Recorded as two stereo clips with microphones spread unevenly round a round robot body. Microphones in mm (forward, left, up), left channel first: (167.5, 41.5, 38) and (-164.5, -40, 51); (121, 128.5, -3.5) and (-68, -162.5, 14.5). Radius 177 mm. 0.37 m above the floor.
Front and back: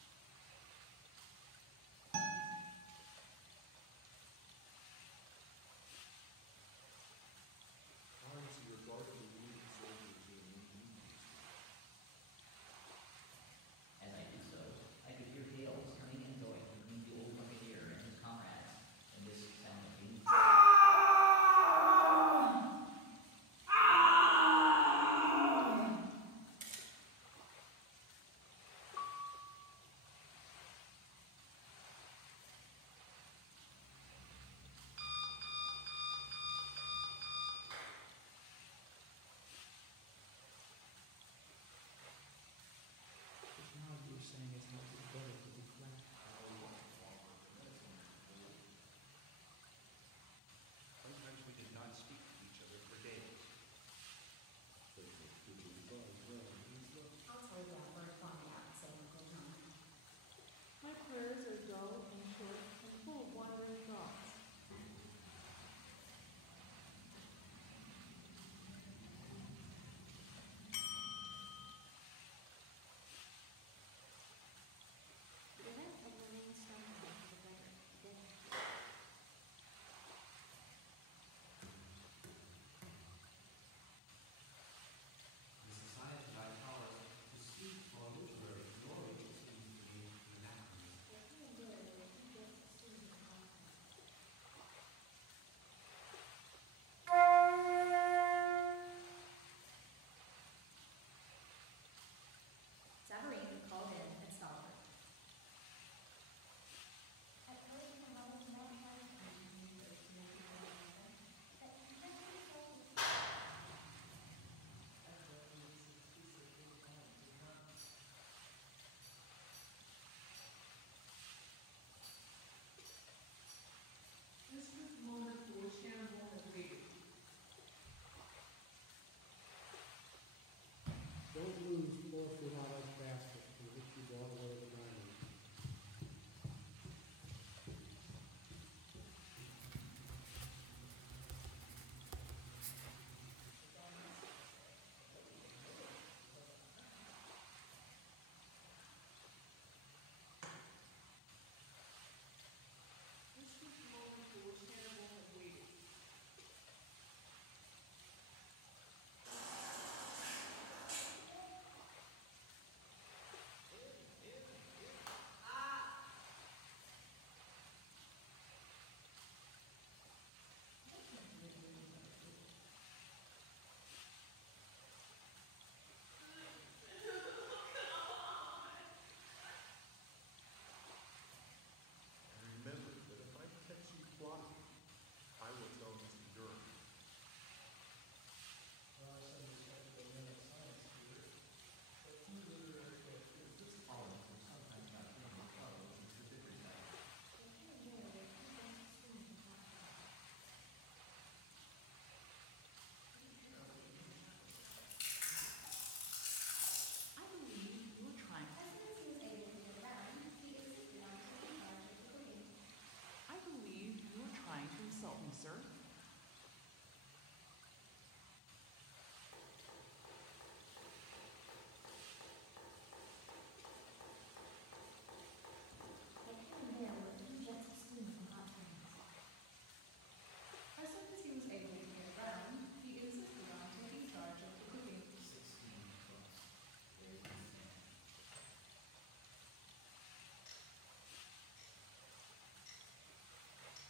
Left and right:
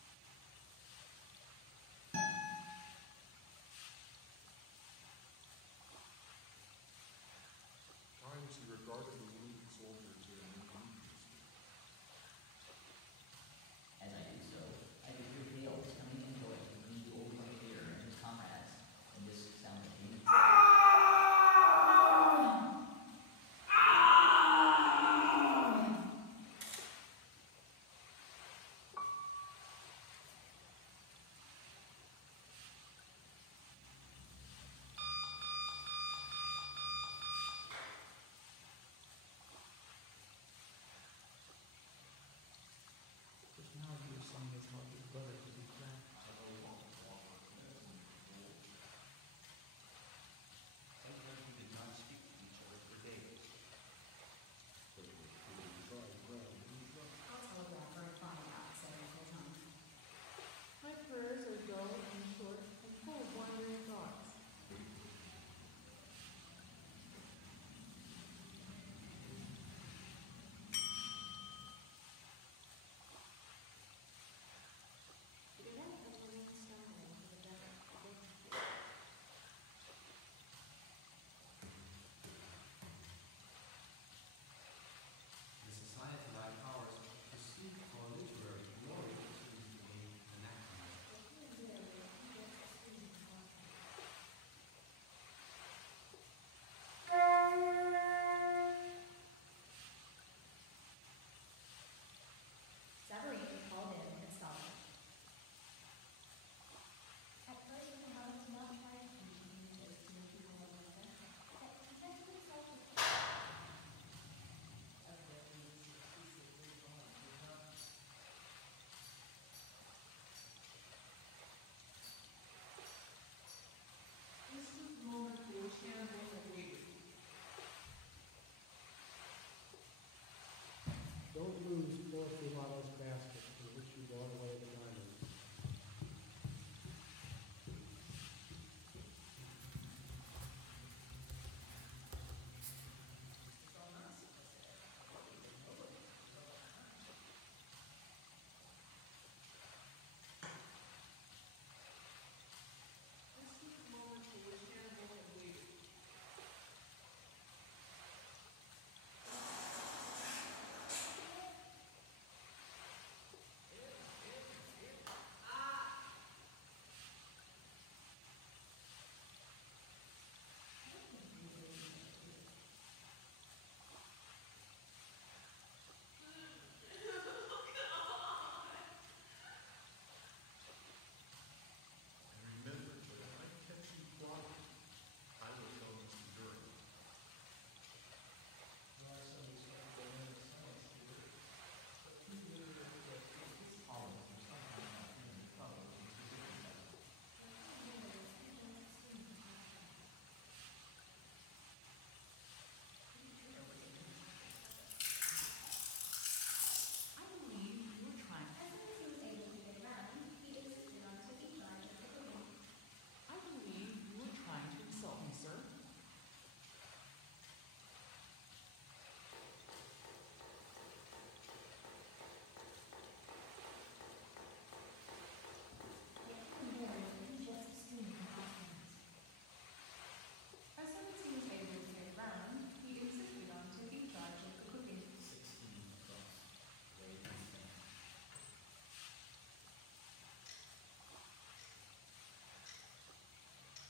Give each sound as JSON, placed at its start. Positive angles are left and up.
{"t": 2.1, "sound": "a guitar", "azimuth_deg": 170, "distance_m": 1.9}
{"t": 8.2, "sound": "a man speaking", "azimuth_deg": -25, "distance_m": 1.0}
{"t": 14.0, "sound": "a man speaking", "azimuth_deg": 75, "distance_m": 3.0}
{"t": 20.3, "sound": "a scream", "azimuth_deg": 115, "distance_m": 1.7}
{"t": 26.6, "sound": "a camera shutter", "azimuth_deg": -125, "distance_m": 1.4}
{"t": 29.0, "sound": "a piano", "azimuth_deg": -35, "distance_m": 0.7}
{"t": 33.7, "sound": "an alarm clock", "azimuth_deg": -120, "distance_m": 1.9}
{"t": 37.6, "sound": "a clap", "azimuth_deg": -155, "distance_m": 2.5}
{"t": 43.5, "sound": "a man speaking", "azimuth_deg": 160, "distance_m": 1.0}
{"t": 46.1, "sound": "a man speaking", "azimuth_deg": 170, "distance_m": 2.5}
{"t": 51.0, "sound": "a man speaking", "azimuth_deg": -155, "distance_m": 1.2}
{"t": 55.0, "sound": "a man speaking", "azimuth_deg": 135, "distance_m": 1.2}
{"t": 57.3, "sound": "a woman speaking", "azimuth_deg": 85, "distance_m": 2.0}
{"t": 60.8, "sound": "a woman speaking", "azimuth_deg": 30, "distance_m": 0.9}
{"t": 64.5, "sound": "a child speaking", "azimuth_deg": 5, "distance_m": 1.2}
{"t": 70.7, "sound": "a bell", "azimuth_deg": 0, "distance_m": 0.7}
{"t": 75.6, "sound": "a woman speaking", "azimuth_deg": -150, "distance_m": 0.8}
{"t": 78.4, "sound": "a clap", "azimuth_deg": -170, "distance_m": 3.0}
{"t": 81.6, "sound": "knocking", "azimuth_deg": -130, "distance_m": 1.4}
{"t": 85.6, "sound": "a man speaking", "azimuth_deg": 10, "distance_m": 2.5}
{"t": 91.1, "sound": "a woman speaking", "azimuth_deg": 100, "distance_m": 1.7}
{"t": 97.1, "sound": "a flute", "azimuth_deg": 175, "distance_m": 0.5}
{"t": 103.0, "sound": "a woman speaking", "azimuth_deg": -170, "distance_m": 1.3}
{"t": 107.5, "sound": "a woman speaking", "azimuth_deg": 30, "distance_m": 1.8}
{"t": 113.0, "sound": "a clap", "azimuth_deg": 40, "distance_m": 1.3}
{"t": 115.0, "sound": "a woman speaking", "azimuth_deg": 130, "distance_m": 3.0}
{"t": 117.8, "sound": "a clink", "azimuth_deg": 125, "distance_m": 3.5}
{"t": 124.5, "sound": "a woman speaking", "azimuth_deg": 130, "distance_m": 3.5}
{"t": 127.8, "sound": "a thud", "azimuth_deg": 160, "distance_m": 2.0}
{"t": 131.3, "sound": "a man speaking", "azimuth_deg": 30, "distance_m": 0.8}
{"t": 135.2, "sound": "running footsteps", "azimuth_deg": 35, "distance_m": 0.6}
{"t": 139.4, "sound": "writing", "azimuth_deg": -160, "distance_m": 0.6}
{"t": 143.6, "sound": "a man speaking", "azimuth_deg": 70, "distance_m": 1.7}
{"t": 150.4, "sound": "chopping", "azimuth_deg": 180, "distance_m": 2.0}
{"t": 153.3, "sound": "a woman speaking", "azimuth_deg": -160, "distance_m": 1.1}
{"t": 159.2, "sound": "a baby crying", "azimuth_deg": 145, "distance_m": 3.0}
{"t": 161.2, "sound": "a child speaking", "azimuth_deg": 25, "distance_m": 2.5}
{"t": 163.7, "sound": "a man speaking", "azimuth_deg": 60, "distance_m": 1.5}
{"t": 165.1, "sound": "a scream", "azimuth_deg": 180, "distance_m": 3.0}
{"t": 170.8, "sound": "a woman speaking", "azimuth_deg": 125, "distance_m": 3.0}
{"t": 176.2, "sound": "crying", "azimuth_deg": 115, "distance_m": 2.5}
{"t": 182.3, "sound": "a man speaking", "azimuth_deg": -85, "distance_m": 1.2}
{"t": 189.0, "sound": "a man speaking", "azimuth_deg": -105, "distance_m": 2.5}
{"t": 193.3, "sound": "a man speaking", "azimuth_deg": -130, "distance_m": 2.0}
{"t": 197.4, "sound": "a woman speaking", "azimuth_deg": -110, "distance_m": 1.6}
{"t": 203.1, "sound": "a man speaking", "azimuth_deg": 25, "distance_m": 2.0}
{"t": 204.5, "sound": "chewing", "azimuth_deg": 15, "distance_m": 2.0}
{"t": 207.2, "sound": "a woman speaking", "azimuth_deg": -135, "distance_m": 1.1}
{"t": 208.6, "sound": "a woman speaking", "azimuth_deg": -175, "distance_m": 2.5}
{"t": 213.3, "sound": "a woman speaking", "azimuth_deg": 105, "distance_m": 0.9}
{"t": 219.3, "sound": "dripping", "azimuth_deg": 40, "distance_m": 2.5}
{"t": 226.2, "sound": "a woman speaking", "azimuth_deg": -155, "distance_m": 3.0}
{"t": 230.8, "sound": "a woman speaking", "azimuth_deg": -135, "distance_m": 2.0}
{"t": 235.2, "sound": "a man speaking", "azimuth_deg": 15, "distance_m": 1.6}
{"t": 237.2, "sound": "a squeak", "azimuth_deg": 105, "distance_m": 1.3}
{"t": 240.4, "sound": "ticking", "azimuth_deg": 40, "distance_m": 2.5}